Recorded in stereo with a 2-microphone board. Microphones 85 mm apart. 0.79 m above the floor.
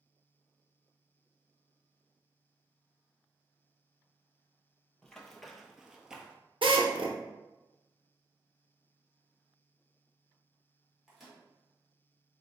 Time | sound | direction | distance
5.0 | running footsteps | 5° left (ahead or behind) | 0.9 m
6.6 | a drill | 75° right (ahead or behind) | 0.8 m
11.1 | a microwave | 5° right (ahead or behind) | 1.6 m